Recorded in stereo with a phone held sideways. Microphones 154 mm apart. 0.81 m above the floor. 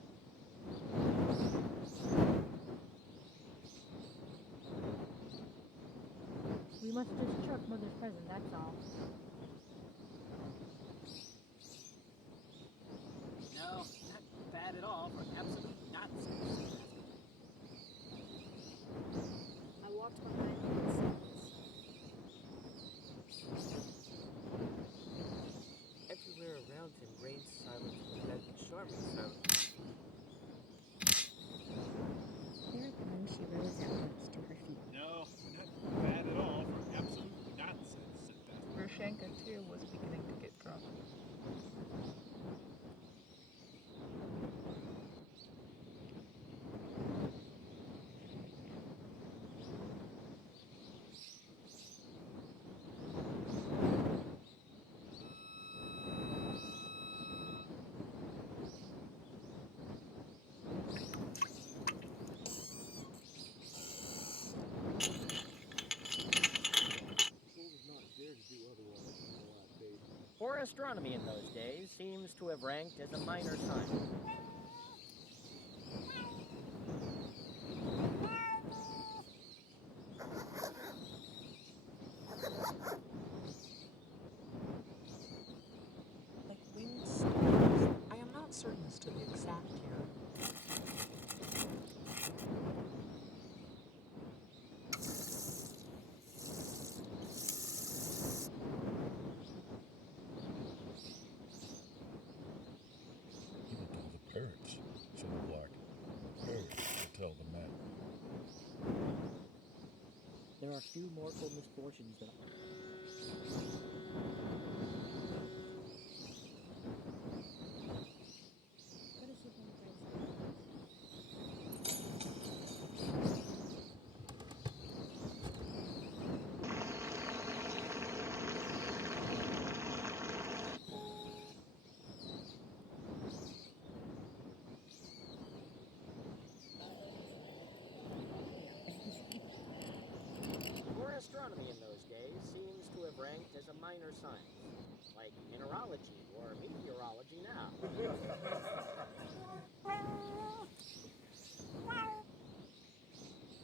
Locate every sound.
6.8 s a woman speaking: 30° right (ahead or behind)
13.5 s a man speaking: 25° left (ahead or behind)
19.8 s a woman speaking: 55° right (ahead or behind)
26.1 s a man speaking: 15° left (ahead or behind)
29.4 s dripping: 10° right (ahead or behind)
32.7 s a woman speaking: 85° right
34.9 s a man speaking: 55° right (ahead or behind)
38.8 s a woman speaking: 10° right (ahead or behind)
45.5 s snoring: 75° right (ahead or behind)
55.2 s a violin: 50° right (ahead or behind)
61.0 s a running tap: 80° left
62.5 s a squeak: 35° left (ahead or behind)
65.0 s dishes clattering: centre (ahead or behind)
67.4 s a man speaking: 65° right (ahead or behind)
70.4 s a man speaking: 10° left (ahead or behind)
74.2 s a cat meowing: 55° left (ahead or behind)
80.2 s a zipper: 20° right (ahead or behind)
86.5 s a woman speaking: 45° right (ahead or behind)
88.1 s a woman speaking: centre (ahead or behind)
90.3 s a rattle: 15° right (ahead or behind)
94.9 s a running tap: 20° right (ahead or behind)
97.5 s cutlery clinking: 20° left (ahead or behind)
103.7 s a man speaking: 65° right (ahead or behind)
106.7 s tearing paper: 55° right (ahead or behind)
110.6 s a man speaking: 40° right (ahead or behind)
112.4 s a violin: 35° left (ahead or behind)
119.2 s a woman speaking: 55° right (ahead or behind)
121.7 s keys jangling: 45° right (ahead or behind)
123.8 s a cupboard door: 30° right (ahead or behind)
126.6 s boiling: 15° right (ahead or behind)
130.9 s a piano: 10° right (ahead or behind)
136.8 s a dropped coin: 35° left (ahead or behind)
140.9 s a man speaking: 25° right (ahead or behind)
147.8 s laughter: 20° right (ahead or behind)
149.8 s a cat meowing: 15° right (ahead or behind)